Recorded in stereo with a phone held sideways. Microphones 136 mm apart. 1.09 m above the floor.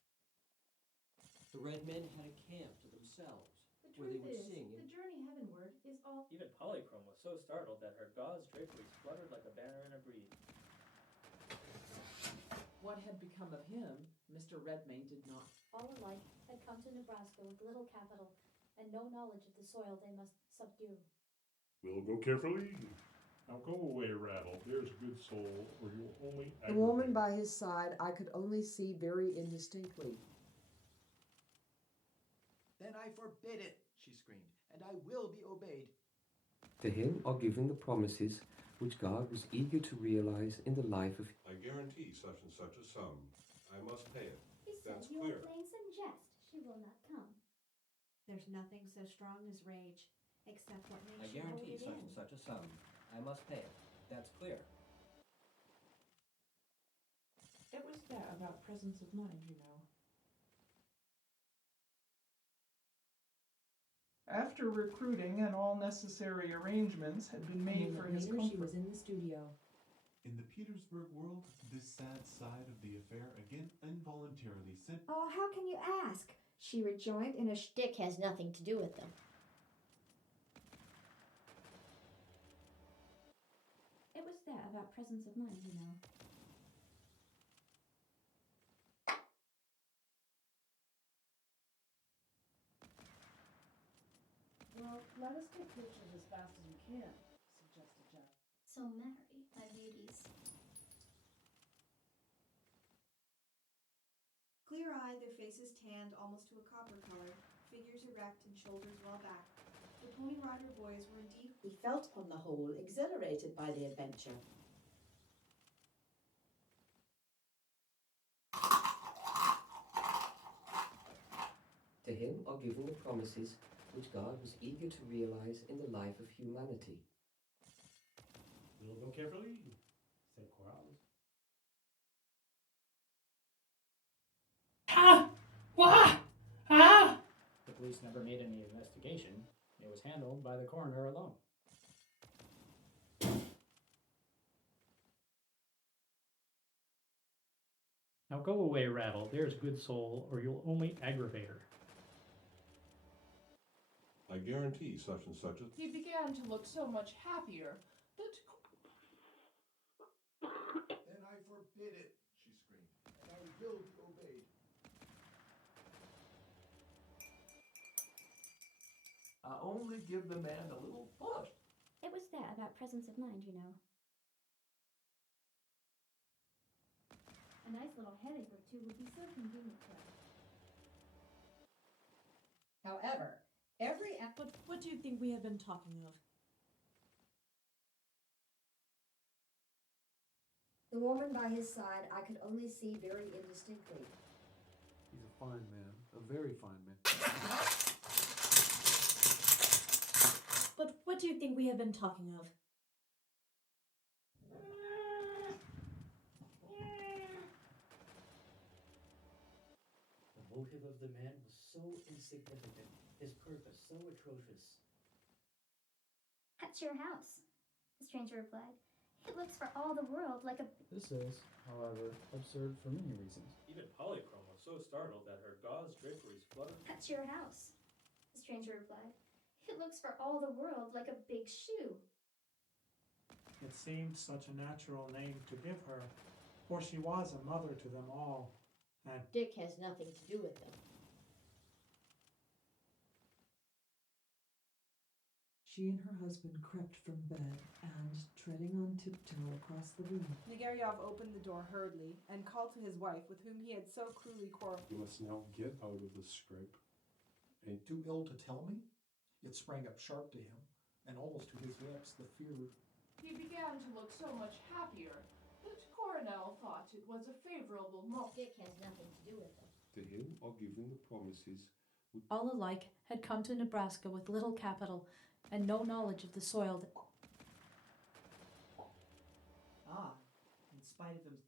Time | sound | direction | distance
1.5 | a man speaking | 35° right (ahead or behind) | 0.5 m
3.8 | a woman speaking | 65° right (ahead or behind) | 1.5 m
6.3 | a man speaking | 75° right (ahead or behind) | 1.4 m
11.5 | footsteps | 5° right (ahead or behind) | 1.1 m
12.8 | a woman speaking | 55° right (ahead or behind) | 1.9 m
15.7 | a woman speaking | 75° right (ahead or behind) | 3 m
21.8 | a man speaking | 85° left | 0.7 m
23.5 | a man speaking | 50° right (ahead or behind) | 1.6 m
26.7 | a woman speaking | 25° left (ahead or behind) | 0.5 m
32.8 | a man speaking | 5° left (ahead or behind) | 0.6 m
36.8 | a man speaking | 10° left (ahead or behind) | 0.5 m
41.4 | a man speaking | 75° right (ahead or behind) | 3 m
44.7 | a woman speaking | 55° right (ahead or behind) | 1.7 m
48.3 | a woman speaking | 60° right (ahead or behind) | 2.5 m
51.2 | a man speaking | 45° left (ahead or behind) | 0.9 m
57.7 | a woman speaking | 70° right (ahead or behind) | 1.3 m
64.3 | a woman speaking | 25° right (ahead or behind) | 1.2 m
67.7 | a woman speaking | 80° right | 2.5 m
70.2 | a man speaking | 65° right (ahead or behind) | 2 m
75.1 | a woman speaking | 45° left (ahead or behind) | 0.7 m
77.8 | a woman speaking | 55° right (ahead or behind) | 0.6 m
84.1 | a woman speaking | 75° left (ahead or behind) | 1.3 m
89.1 | a clap | 75° left (ahead or behind) | 1.1 m
94.7 | a woman speaking | 75° right (ahead or behind) | 1.8 m
98.7 | a woman speaking | 40° left (ahead or behind) | 1.4 m
100.5 | a clink | 40° left (ahead or behind) | 1.3 m
104.7 | a woman speaking | 60° right (ahead or behind) | 3 m
111.6 | a woman speaking | 80° right | 3 m
118.5 | chewing | 25° right (ahead or behind) | 1.0 m
122.0 | a man speaking | 70° right (ahead or behind) | 1.6 m
128.8 | a man speaking | 60° right (ahead or behind) | 2.5 m
134.9 | a scream | 60° right (ahead or behind) | 2.5 m
137.7 | a man speaking | 35° left (ahead or behind) | 0.7 m
143.2 | a door slam | 55° right (ahead or behind) | 2.5 m
148.3 | a man speaking | 10° right (ahead or behind) | 0.6 m
154.3 | a man speaking | 80° right | 2.5 m
155.8 | a woman speaking | 50° right (ahead or behind) | 1.5 m
158.6 | a cough | 45° left (ahead or behind) | 0.6 m
161.1 | a man speaking | 65° right (ahead or behind) | 1.6 m
167.2 | cutlery clinking | 35° right (ahead or behind) | 0.6 m
169.4 | a man speaking | 40° left (ahead or behind) | 1.4 m
172.0 | a woman speaking | 50° right (ahead or behind) | 0.6 m
177.6 | a woman speaking | 80° right | 1.9 m
182.8 | a woman speaking | 50° right (ahead or behind) | 1.6 m
184.4 | a woman speaking | 45° right (ahead or behind) | 0.5 m
190.9 | a woman speaking | 70° right (ahead or behind) | 3 m
195.1 | a man speaking | 10° left (ahead or behind) | 0.6 m
197.1 | a zipper | centre (ahead or behind) | 0.6 m
200.8 | a woman speaking | 50° right (ahead or behind) | 1.2 m
204.3 | a cat meowing | 45° right (ahead or behind) | 1.8 m
210.3 | a man speaking | 75° right (ahead or behind) | 3 m
216.6 | a woman speaking | 10° right (ahead or behind) | 1.0 m
220.9 | a man speaking | 40° left (ahead or behind) | 0.7 m
223.7 | a man speaking | 60° right (ahead or behind) | 3 m
226.8 | a woman speaking | 75° right (ahead or behind) | 3 m
233.6 | a man speaking | 50° right (ahead or behind) | 2 m
239.3 | a woman speaking | 55° left (ahead or behind) | 0.9 m
245.7 | a woman speaking | 45° left (ahead or behind) | 0.8 m
250.5 | a woman speaking | 40° right (ahead or behind) | 0.7 m
254.9 | a man speaking | 75° right (ahead or behind) | 1.5 m
257.9 | a man speaking | 50° right (ahead or behind) | 1.4 m
263.2 | a woman speaking | 70° right (ahead or behind) | 1.7 m
268.4 | a woman speaking | 70° right (ahead or behind) | 2 m
269.9 | a man speaking | 70° left (ahead or behind) | 0.6 m
272.3 | a woman speaking | centre (ahead or behind) | 0.6 m
276.9 | a pop | 70° right (ahead or behind) | 3 m
279.9 | a man speaking | 70° right (ahead or behind) | 0.8 m